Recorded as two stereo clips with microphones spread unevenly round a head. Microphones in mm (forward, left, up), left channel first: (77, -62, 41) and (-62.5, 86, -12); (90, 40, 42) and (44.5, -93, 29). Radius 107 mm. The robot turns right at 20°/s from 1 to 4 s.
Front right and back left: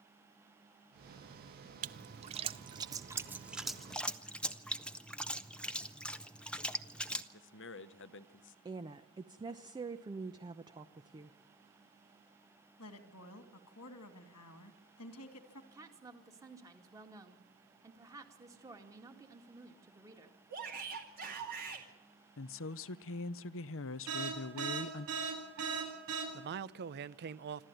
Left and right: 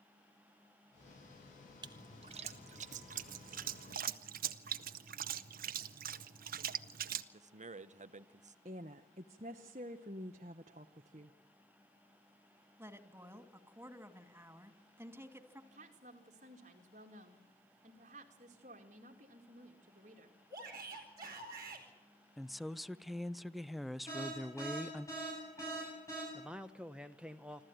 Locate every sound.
1.8 s a splash: 175° right, 0.7 m; by 7.2 s 135° right, 0.7 m
7.3 s a man speaking: 80° right, 1.0 m
8.7 s a woman speaking: 160° right, 0.7 m
12.8 s a woman speaking: 35° right, 2.5 m
15.7 s a woman speaking: 155° right, 2 m
20.5 s a shout: straight behind, 2.5 m
22.4 s a woman speaking: 20° right, 0.7 m
24.1 s an alarm: 145° left, 10 m
26.3 s a man speaking: 165° left, 0.7 m